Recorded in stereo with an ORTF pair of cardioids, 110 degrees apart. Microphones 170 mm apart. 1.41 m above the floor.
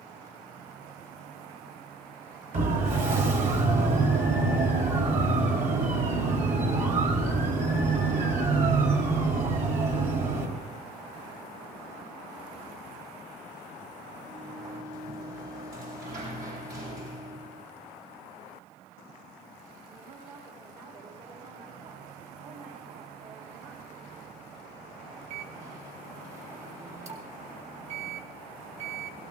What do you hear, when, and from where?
2.5 s a siren: 50° right, 3.5 m
14.2 s a sliding door: 55° right, 9 m
19.9 s a woman speaking: 55° right, 3 m
25.3 s a microwave: 45° right, 3.5 m